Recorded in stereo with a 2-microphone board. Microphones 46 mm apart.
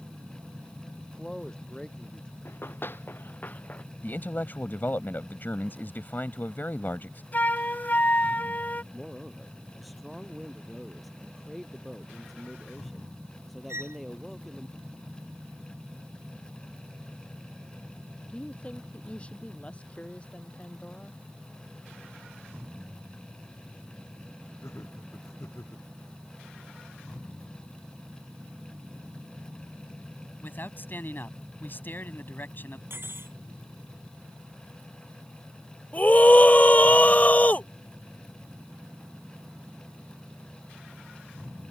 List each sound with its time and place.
1.0 s a man speaking: 20° left (ahead or behind)
2.5 s running footsteps: 60° left (ahead or behind); by 3.9 s 30° left (ahead or behind)
4.0 s a man speaking: 50° left (ahead or behind)
7.3 s a flute: 40° left (ahead or behind)
8.9 s a man speaking: centre (ahead or behind)
13.7 s a violin: 80° right
18.3 s a woman speaking: 30° left (ahead or behind)
24.6 s laughter: 85° left
30.4 s a man speaking: 50° left (ahead or behind)
32.9 s cutlery clinking: 60° right (ahead or behind)
35.9 s a scream: 40° left (ahead or behind)